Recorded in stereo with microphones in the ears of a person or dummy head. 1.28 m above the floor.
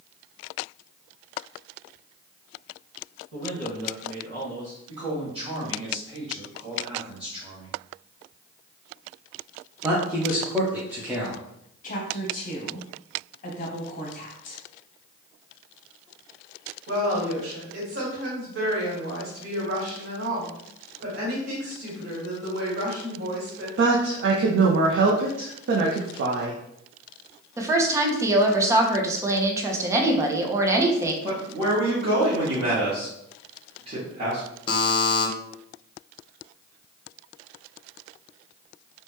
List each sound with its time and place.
3.3 s a man speaking: 65° right (ahead or behind), 1.7 m
4.9 s a man speaking: 30° right (ahead or behind), 1.5 m
9.8 s a man speaking: 10° right (ahead or behind), 0.5 m
11.8 s a woman speaking: 40° left (ahead or behind), 0.7 m
16.9 s a woman speaking: 60° right (ahead or behind), 1.6 m
23.8 s a woman speaking: 65° right (ahead or behind), 0.5 m
27.6 s a woman speaking: 20° right (ahead or behind), 0.6 m
31.2 s a man speaking: 30° right (ahead or behind), 1.2 m
34.7 s a buzzer: 30° left (ahead or behind), 0.6 m